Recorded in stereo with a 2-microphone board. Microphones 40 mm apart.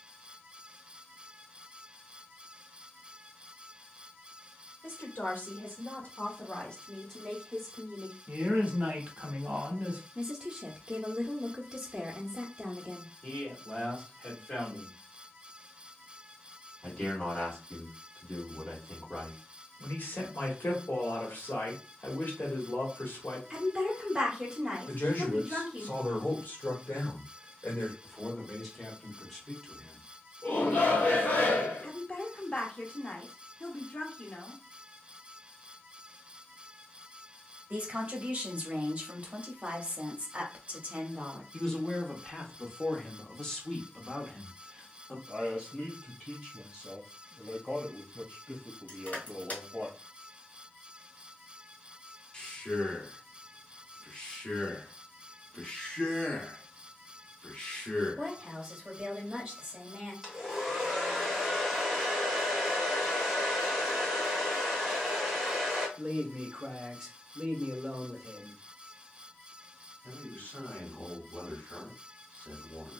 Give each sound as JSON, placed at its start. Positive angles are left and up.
{"t": 4.8, "sound": "a woman speaking", "side_deg": 55, "distance_m": 1.6}
{"t": 8.3, "sound": "a woman speaking", "side_deg": -40, "distance_m": 0.9}
{"t": 10.2, "sound": "a woman speaking", "side_deg": -10, "distance_m": 0.7}
{"t": 13.2, "sound": "a man speaking", "side_deg": 25, "distance_m": 1.4}
{"t": 16.8, "sound": "a man speaking", "side_deg": 15, "distance_m": 1.8}
{"t": 19.8, "sound": "a man speaking", "side_deg": 50, "distance_m": 1.3}
{"t": 23.5, "sound": "a woman speaking", "side_deg": -15, "distance_m": 1.0}
{"t": 24.9, "sound": "a man speaking", "side_deg": 45, "distance_m": 1.5}
{"t": 28.0, "sound": "a man speaking", "side_deg": 0, "distance_m": 1.2}
{"t": 30.4, "sound": "a shout", "side_deg": 35, "distance_m": 1.5}
{"t": 31.8, "sound": "a woman speaking", "side_deg": 30, "distance_m": 0.8}
{"t": 37.7, "sound": "a woman speaking", "side_deg": -35, "distance_m": 0.9}
{"t": 41.5, "sound": "a man speaking", "side_deg": 15, "distance_m": 0.7}
{"t": 45.3, "sound": "a man speaking", "side_deg": -20, "distance_m": 1.9}
{"t": 48.9, "sound": "crushing", "side_deg": 35, "distance_m": 1.6}
{"t": 52.3, "sound": "a man speaking", "side_deg": 20, "distance_m": 0.7}
{"t": 58.2, "sound": "a woman speaking", "side_deg": -15, "distance_m": 1.9}
{"t": 60.2, "sound": "a hair dryer", "side_deg": -5, "distance_m": 1.1}
{"t": 66.0, "sound": "a man speaking", "side_deg": -15, "distance_m": 1.2}
{"t": 70.0, "sound": "a man speaking", "side_deg": 40, "distance_m": 1.7}